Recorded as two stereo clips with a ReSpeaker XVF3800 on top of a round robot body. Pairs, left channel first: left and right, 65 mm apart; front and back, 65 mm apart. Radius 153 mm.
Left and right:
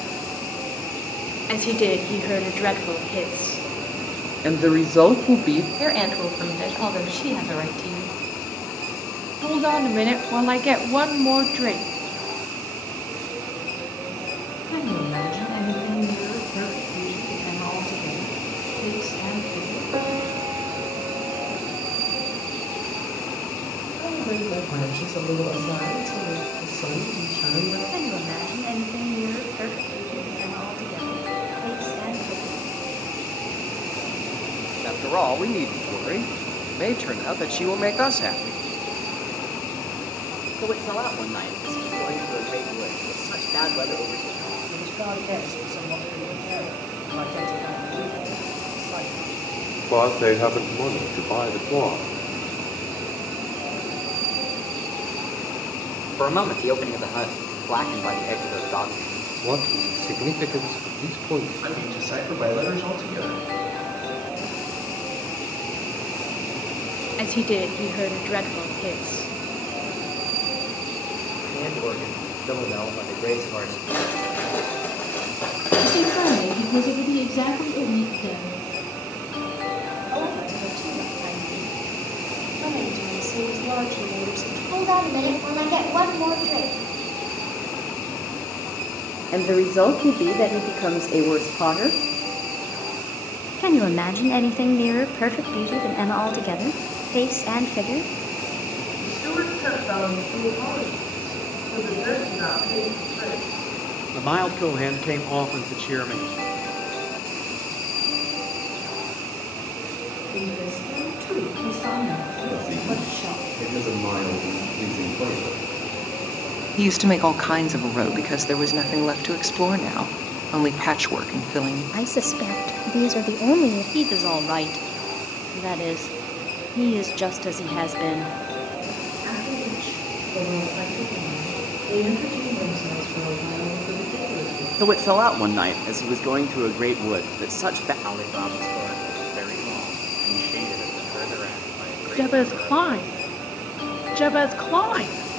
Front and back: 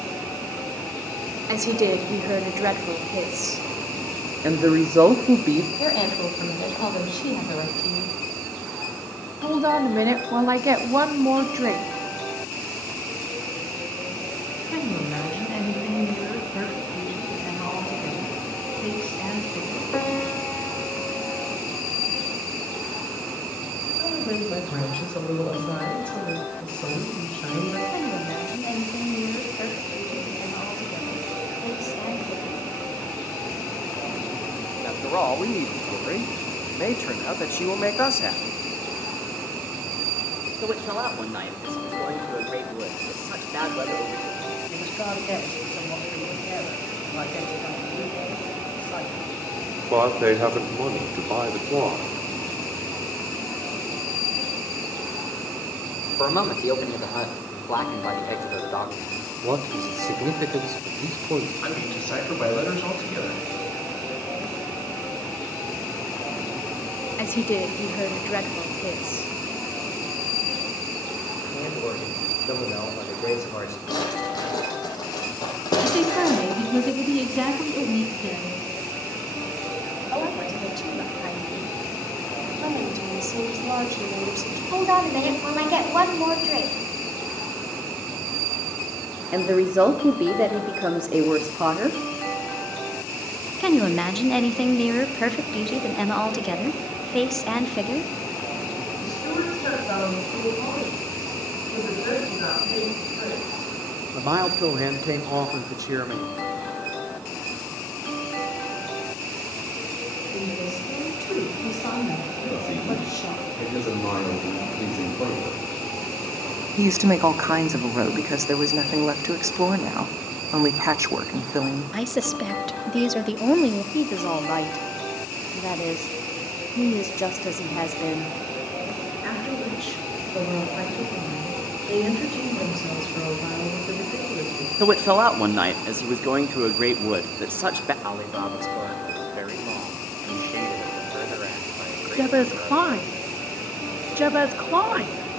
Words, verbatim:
As he did, he heard a dreadful hiss. And the result will be... Your aunt will permit it, although she has a right to you. Hold on a minute while I get one more drink. Can you imagine anything nearer perfect beauty than all together, face and figure? I'll raise my branches a little aside so that the sun can shine down. Can you imagine anything nearer perfect beauty than all together, face and figure? After all, we needn't worry. It may turn out that she will make us happy. So it fell out one night as he was going through a great wood, with such bad weather overtook him. It was found next to a somewhat frequent error of identifying the weaker link in the cipher. But they haven't money to buy the cloth. For a moment, the opening of the hut was blackened by the edge of the document. What is the significance of these points? I mean to cipher by letters altogether. As he did, he heard a dreadful hiss. And organ, villanelle are the greatest of arts. You say firmly, because it will be exactly a week then. Oh, I must know too, ideally. My maintaining saves largely made of such... Hold on a minute while I get one more drink. And the result will be that he becomes a worse potter? Can you imagine anything nearer perfect beauty than Emma altogether, face and figure? The steward sent down two apologies for the debt you now paid to Trace. The mild Cohan came often to cheer me. In Vestal, too, he saw nothing. Nothing. But a shop. It has a mild and pleasing flavor. He used to make all kinds of a row because there was nothing left to explore now. Only patchwork and filling. I suspect these are the only ones. Heath is all right. That is, he is just as he has been. After which, over a pint of wine, they entertained themselves for a while with the ridiculously... So it fell out one night as he was going through a great wood that such ba- Alibaba's garden was very long and shaded at the further end by a great... Jabez Climb! Jabez Climb!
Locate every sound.
1.5 s a woman speaking: 155° left, 1.9 m
4.4 s a woman speaking: 175° left, 1.3 m
5.8 s a woman speaking: straight ahead, 3.5 m
9.4 s a woman speaking: 160° right, 1.3 m
14.7 s a woman speaking: 75° left, 5 m
19.9 s a piano: 65° right, 1.2 m
24.0 s a woman speaking: 75° left, 3 m
27.9 s a woman speaking: 35° right, 3 m
34.8 s a man speaking: 25° left, 1.2 m
40.6 s a man speaking: 125° left, 2 m
44.7 s a man speaking: 70° right, 4.5 m
49.9 s a man speaking: 130° left, 1.8 m
56.2 s a man speaking: 40° left, 2.5 m
59.4 s a man speaking: 150° right, 1.9 m
61.6 s a man speaking: 70° right, 5.5 m
67.2 s a woman speaking: 30° left, 1.2 m
71.4 s a man speaking: 45° left, 3 m
73.9 s a drawer: 25° left, 5 m
75.8 s a woman speaking: 85° left, 4.5 m
80.1 s a woman speaking: 85° right, 5 m
82.6 s a woman speaking: 130° right, 3.5 m
84.7 s a woman speaking: 115° right, 5.5 m
89.3 s a woman speaking: 115° left, 1.6 m
93.6 s a woman speaking: 85° left, 1.5 m
99.0 s a woman speaking: 25° left, 8 m
104.1 s a man speaking: 165° left, 1.3 m
110.3 s a woman speaking: 35° right, 6 m
112.5 s a man speaking: 55° right, 7 m
116.8 s a woman speaking: straight behind, 1.0 m
121.9 s a woman speaking: 90° left, 1.0 m
123.9 s a woman speaking: straight ahead, 1.1 m
129.2 s a woman speaking: 85° right, 8 m
134.8 s a man speaking: 125° right, 1.2 m
138.0 s a man speaking: 135° right, 2.5 m
142.2 s a woman speaking: 150° left, 1.3 m